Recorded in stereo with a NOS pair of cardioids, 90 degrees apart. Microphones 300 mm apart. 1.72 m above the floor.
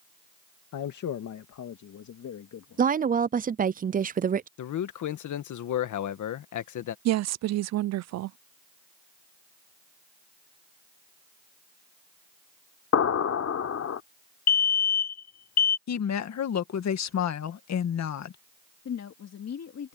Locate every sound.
0.7 s a man speaking: 65° left; by 2.8 s 60° left
2.8 s a woman speaking: 25° right
4.6 s a man speaking: 65° left
7.0 s a woman speaking: 55° right
12.9 s an explosion: 55° left
14.5 s a fire alarm: 55° left
15.9 s a woman speaking: 55° left
18.9 s a woman speaking: 55° left